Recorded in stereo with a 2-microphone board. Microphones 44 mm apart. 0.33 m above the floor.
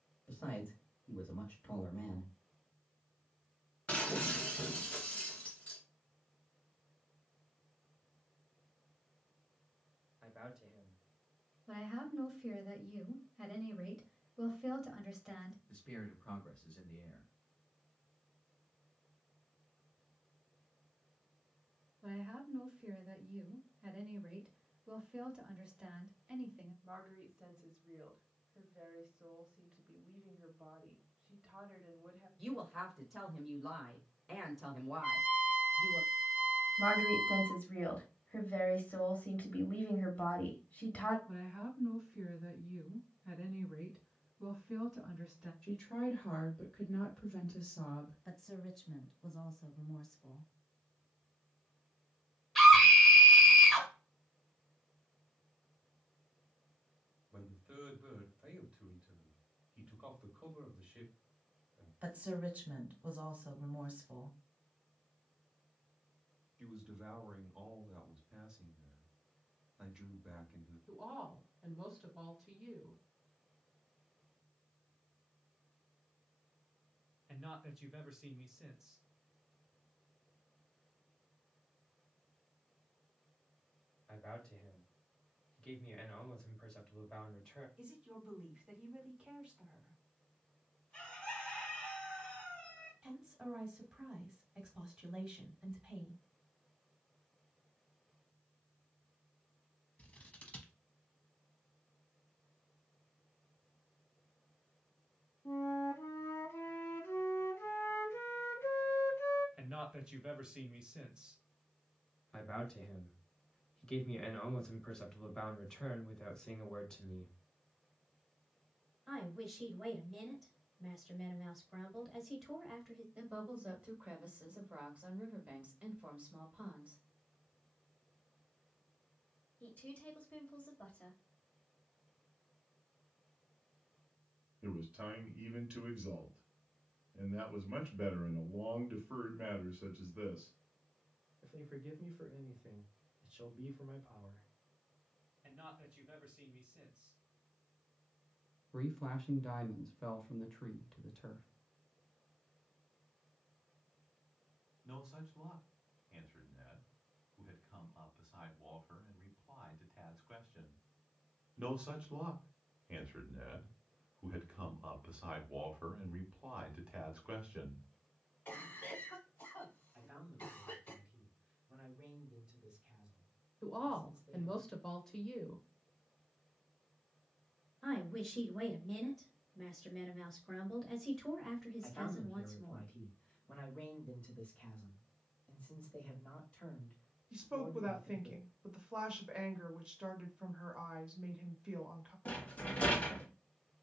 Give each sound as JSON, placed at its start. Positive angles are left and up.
{"t": 0.3, "sound": "a man speaking", "side_deg": 35, "distance_m": 1.1}
{"t": 3.9, "sound": "breaking glass", "side_deg": 35, "distance_m": 1.9}
{"t": 10.2, "sound": "a man speaking", "side_deg": -10, "distance_m": 0.9}
{"t": 11.7, "sound": "a woman speaking", "side_deg": -5, "distance_m": 1.4}
{"t": 15.7, "sound": "a man speaking", "side_deg": 25, "distance_m": 0.9}
{"t": 22.0, "sound": "a woman speaking", "side_deg": -20, "distance_m": 0.8}
{"t": 26.8, "sound": "a woman speaking", "side_deg": -20, "distance_m": 1.2}
{"t": 32.4, "sound": "a woman speaking", "side_deg": 0, "distance_m": 1.1}
{"t": 35.0, "sound": "a trumpet", "side_deg": -30, "distance_m": 1.7}
{"t": 36.8, "sound": "a woman speaking", "side_deg": 35, "distance_m": 1.3}
{"t": 41.3, "sound": "a woman speaking", "side_deg": -5, "distance_m": 2.0}
{"t": 45.6, "sound": "a woman speaking", "side_deg": 15, "distance_m": 1.1}
{"t": 48.2, "sound": "a woman speaking", "side_deg": 5, "distance_m": 1.0}
{"t": 52.5, "sound": "a scream", "side_deg": 5, "distance_m": 0.9}
{"t": 57.3, "sound": "a man speaking", "side_deg": -25, "distance_m": 1.6}
{"t": 62.0, "sound": "a woman speaking", "side_deg": -40, "distance_m": 1.4}
{"t": 66.6, "sound": "a man speaking", "side_deg": -15, "distance_m": 1.0}
{"t": 70.9, "sound": "a woman speaking", "side_deg": 0, "distance_m": 1.9}
{"t": 77.3, "sound": "a man speaking", "side_deg": -5, "distance_m": 1.0}
{"t": 84.1, "sound": "a man speaking", "side_deg": 20, "distance_m": 1.5}
{"t": 87.8, "sound": "a woman speaking", "side_deg": -20, "distance_m": 2.0}
{"t": 90.9, "sound": "a bird", "side_deg": 25, "distance_m": 1.8}
{"t": 93.0, "sound": "a woman speaking", "side_deg": -15, "distance_m": 1.1}
{"t": 100.0, "sound": "scissors", "side_deg": 35, "distance_m": 0.9}
{"t": 105.5, "sound": "a flute", "side_deg": 80, "distance_m": 0.8}
{"t": 109.6, "sound": "a man speaking", "side_deg": -20, "distance_m": 1.0}
{"t": 112.3, "sound": "a man speaking", "side_deg": 15, "distance_m": 1.1}
{"t": 119.1, "sound": "a woman speaking", "side_deg": 0, "distance_m": 1.1}
{"t": 123.2, "sound": "a woman speaking", "side_deg": -30, "distance_m": 1.4}
{"t": 129.6, "sound": "a woman speaking", "side_deg": 35, "distance_m": 1.3}
{"t": 134.6, "sound": "a man speaking", "side_deg": -20, "distance_m": 1.0}
{"t": 141.4, "sound": "a man speaking", "side_deg": -20, "distance_m": 0.9}
{"t": 145.4, "sound": "a man speaking", "side_deg": -20, "distance_m": 2.0}
{"t": 148.7, "sound": "a man speaking", "side_deg": 10, "distance_m": 0.9}
{"t": 154.8, "sound": "a man speaking", "side_deg": -15, "distance_m": 1.4}
{"t": 161.6, "sound": "a man speaking", "side_deg": -25, "distance_m": 1.0}
{"t": 168.4, "sound": "a cough", "side_deg": 55, "distance_m": 1.5}
{"t": 169.9, "sound": "a man speaking", "side_deg": -20, "distance_m": 1.9}
{"t": 173.6, "sound": "a woman speaking", "side_deg": 10, "distance_m": 0.9}
{"t": 177.8, "sound": "a woman speaking", "side_deg": 5, "distance_m": 0.9}
{"t": 181.8, "sound": "a man speaking", "side_deg": 30, "distance_m": 1.9}
{"t": 187.3, "sound": "a woman speaking", "side_deg": -20, "distance_m": 0.9}
{"t": 192.2, "sound": "a rattle", "side_deg": 35, "distance_m": 1.1}